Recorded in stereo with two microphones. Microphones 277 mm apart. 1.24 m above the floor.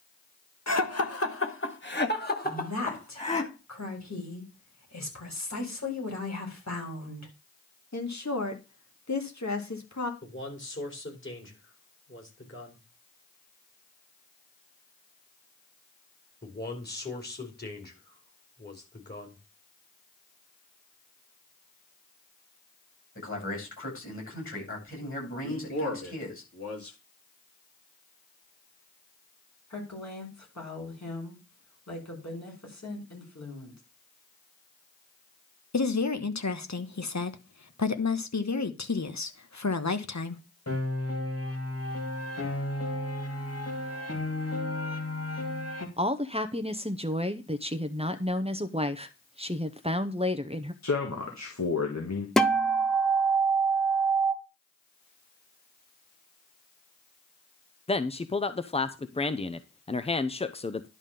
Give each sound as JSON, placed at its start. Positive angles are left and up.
{"t": 0.7, "sound": "laughter", "side_deg": 70, "distance_m": 1.4}
{"t": 2.4, "sound": "a woman speaking", "side_deg": 75, "distance_m": 4.5}
{"t": 7.9, "sound": "a woman speaking", "side_deg": 80, "distance_m": 1.8}
{"t": 10.2, "sound": "a man speaking", "side_deg": 45, "distance_m": 3.5}
{"t": 16.4, "sound": "a man speaking", "side_deg": 35, "distance_m": 3.0}
{"t": 23.1, "sound": "a man speaking", "side_deg": 50, "distance_m": 8.5}
{"t": 25.4, "sound": "a man speaking", "side_deg": 55, "distance_m": 3.0}
{"t": 29.7, "sound": "a woman speaking", "side_deg": 70, "distance_m": 5.5}
{"t": 35.7, "sound": "a woman speaking", "side_deg": 75, "distance_m": 1.1}
{"t": 40.7, "sound": "a piano", "side_deg": 60, "distance_m": 2.5}
{"t": 46.0, "sound": "a woman speaking", "side_deg": -20, "distance_m": 0.6}
{"t": 50.8, "sound": "a man speaking", "side_deg": 75, "distance_m": 1.6}
{"t": 52.4, "sound": "a guitar", "side_deg": 0, "distance_m": 1.0}
{"t": 57.9, "sound": "a man speaking", "side_deg": 20, "distance_m": 0.6}